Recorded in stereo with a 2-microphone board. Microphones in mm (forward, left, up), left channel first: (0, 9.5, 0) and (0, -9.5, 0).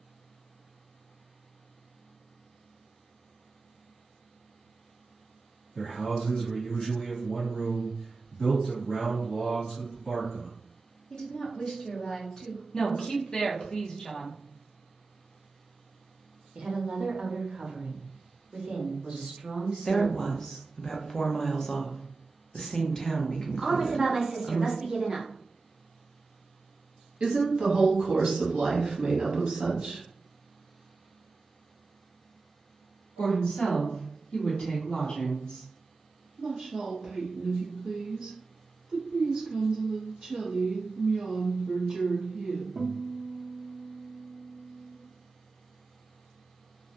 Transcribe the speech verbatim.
Their houses were usually of one room, built of round logs with bark on. He did not wish to arrive too. No, keep there, please, John. It had a leather outer covering. Within was a strong stone. There it was, about four miles off. The same town, we concluded. All this about my sister um, must be given up. Isn't the whole course of life made up of such? For himself, he would take lodgings. My shawl, Peyton, if you please. The breeze comes a little chilly from yon verdure hill.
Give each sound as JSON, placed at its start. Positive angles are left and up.
{"t": 5.8, "sound": "a man speaking", "side_deg": 25, "distance_m": 1.5}
{"t": 11.1, "sound": "a woman speaking", "side_deg": 45, "distance_m": 0.9}
{"t": 12.7, "sound": "a woman speaking", "side_deg": 45, "distance_m": 0.6}
{"t": 16.6, "sound": "a woman speaking", "side_deg": -75, "distance_m": 0.6}
{"t": 19.8, "sound": "a woman speaking", "side_deg": 30, "distance_m": 0.5}
{"t": 23.6, "sound": "a woman speaking", "side_deg": -30, "distance_m": 0.7}
{"t": 27.2, "sound": "a woman speaking", "side_deg": -65, "distance_m": 0.9}
{"t": 33.2, "sound": "a woman speaking", "side_deg": 65, "distance_m": 0.8}
{"t": 36.4, "sound": "a woman speaking", "side_deg": -45, "distance_m": 0.5}
{"t": 42.8, "sound": "a guitar", "side_deg": -45, "distance_m": 0.8}